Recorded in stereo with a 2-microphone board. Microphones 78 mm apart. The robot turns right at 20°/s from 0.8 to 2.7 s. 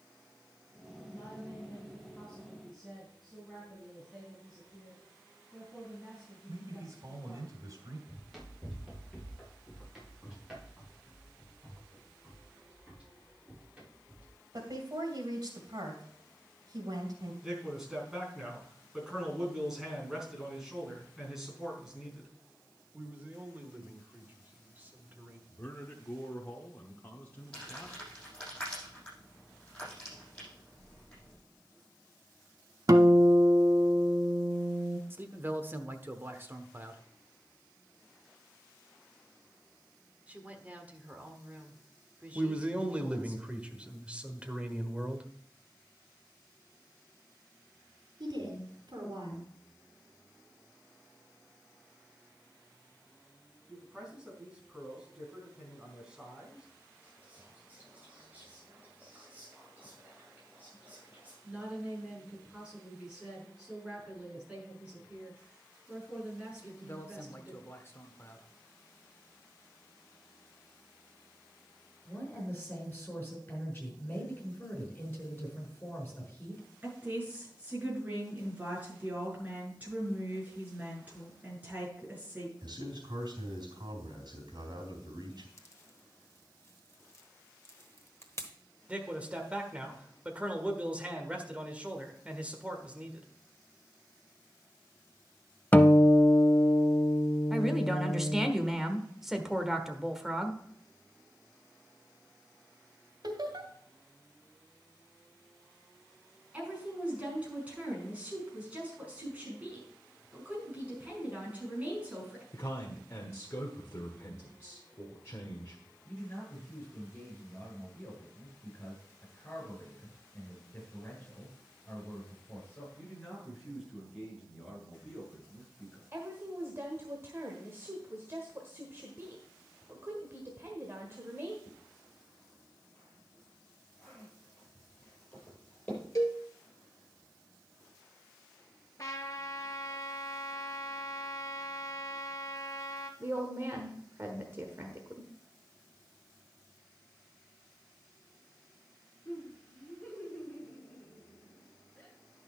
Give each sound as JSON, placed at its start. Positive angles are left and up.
{"t": 1.1, "sound": "a woman speaking", "azimuth_deg": 145, "distance_m": 3.5}
{"t": 6.5, "sound": "a man speaking", "side_deg": -55, "distance_m": 2.5}
{"t": 8.1, "sound": "running footsteps", "side_deg": 5, "distance_m": 5.0}
{"t": 14.5, "sound": "a woman speaking", "side_deg": -65, "distance_m": 2.5}
{"t": 17.4, "sound": "a man speaking", "side_deg": -5, "distance_m": 4.0}
{"t": 22.9, "sound": "a man speaking", "side_deg": -25, "distance_m": 1.3}
{"t": 25.5, "sound": "a man speaking", "side_deg": 25, "distance_m": 1.1}
{"t": 27.5, "sound": "crumpling", "side_deg": 10, "distance_m": 6.0}
{"t": 32.9, "sound": "a guitar", "side_deg": -55, "distance_m": 0.6}
{"t": 35.1, "sound": "a man speaking", "side_deg": -30, "distance_m": 1.0}
{"t": 40.3, "sound": "a woman speaking", "side_deg": -20, "distance_m": 1.6}
{"t": 42.4, "sound": "a man speaking", "side_deg": -15, "distance_m": 1.3}
{"t": 48.2, "sound": "a woman speaking", "side_deg": -75, "distance_m": 4.0}
{"t": 53.7, "sound": "a man speaking", "side_deg": -10, "distance_m": 3.5}
{"t": 57.0, "sound": "whispering", "side_deg": -25, "distance_m": 2.5}
{"t": 61.4, "sound": "a woman speaking", "side_deg": -10, "distance_m": 6.0}
{"t": 66.5, "sound": "a man speaking", "side_deg": 35, "distance_m": 1.5}
{"t": 72.0, "sound": "a woman speaking", "side_deg": 20, "distance_m": 5.0}
{"t": 76.8, "sound": "a woman speaking", "side_deg": -20, "distance_m": 5.5}
{"t": 82.6, "sound": "a man speaking", "side_deg": -70, "distance_m": 4.0}
{"t": 85.6, "sound": "a pop", "side_deg": 35, "distance_m": 1.1}
{"t": 88.9, "sound": "a man speaking", "side_deg": -20, "distance_m": 1.7}
{"t": 95.7, "sound": "a guitar", "side_deg": 20, "distance_m": 0.5}
{"t": 97.5, "sound": "a woman speaking", "side_deg": -5, "distance_m": 1.3}
{"t": 103.2, "sound": "laughter", "side_deg": -65, "distance_m": 2.5}
{"t": 106.5, "sound": "a woman speaking", "side_deg": -20, "distance_m": 6.0}
{"t": 112.5, "sound": "a man speaking", "side_deg": 35, "distance_m": 1.4}
{"t": 116.0, "sound": "a man speaking", "side_deg": 20, "distance_m": 5.5}
{"t": 123.0, "sound": "a man speaking", "side_deg": -5, "distance_m": 6.5}
{"t": 126.1, "sound": "a woman speaking", "side_deg": -35, "distance_m": 1.4}
{"t": 131.7, "sound": "a zipper", "side_deg": 15, "distance_m": 6.5}
{"t": 136.2, "sound": "a cowbell", "side_deg": 45, "distance_m": 2.0}
{"t": 139.0, "sound": "a trumpet", "side_deg": 45, "distance_m": 1.3}
{"t": 143.2, "sound": "a woman speaking", "side_deg": -35, "distance_m": 1.2}
{"t": 149.2, "sound": "laughter", "side_deg": 15, "distance_m": 6.0}